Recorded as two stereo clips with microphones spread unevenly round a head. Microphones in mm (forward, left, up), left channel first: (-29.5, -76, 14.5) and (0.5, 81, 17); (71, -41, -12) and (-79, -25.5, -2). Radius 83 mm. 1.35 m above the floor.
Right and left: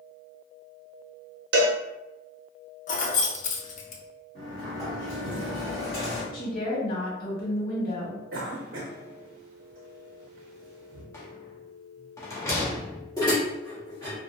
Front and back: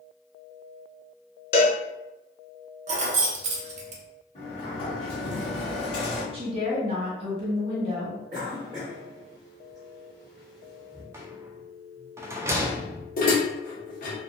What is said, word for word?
She dared not open the window.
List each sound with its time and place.
1.5 s a cowbell: 50° left, 0.5 m
2.9 s keys jangling: 145° right, 0.6 m
4.3 s a sliding door: 50° right, 1.3 m
6.3 s a woman speaking: 135° right, 1.5 m
8.3 s a cough: 105° left, 0.6 m
11.1 s a rattle: 150° right, 0.6 m
13.2 s dishes clattering: 30° right, 1.1 m